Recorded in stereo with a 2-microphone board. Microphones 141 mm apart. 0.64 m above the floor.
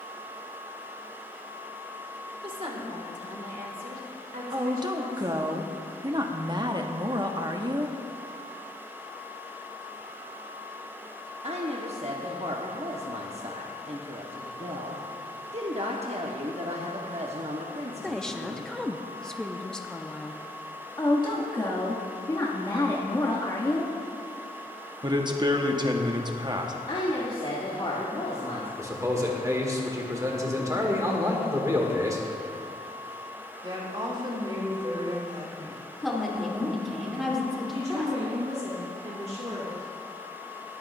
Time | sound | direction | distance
2.4 | a woman speaking | 35° right (ahead or behind) | 1.5 m
4.5 | a woman speaking | 30° right (ahead or behind) | 0.7 m
11.4 | a woman speaking | 45° right (ahead or behind) | 0.8 m
18.0 | a woman speaking | 5° left (ahead or behind) | 0.5 m
21.0 | a woman speaking | 30° left (ahead or behind) | 1.3 m
25.0 | a man speaking | 30° right (ahead or behind) | 0.8 m
26.9 | a woman speaking | 45° left (ahead or behind) | 1.9 m
28.8 | a man speaking | 20° right (ahead or behind) | 1.6 m
33.6 | a woman speaking | 35° right (ahead or behind) | 3.5 m
36.0 | a woman speaking | centre (ahead or behind) | 2.0 m
37.7 | a woman speaking | 45° right (ahead or behind) | 1.5 m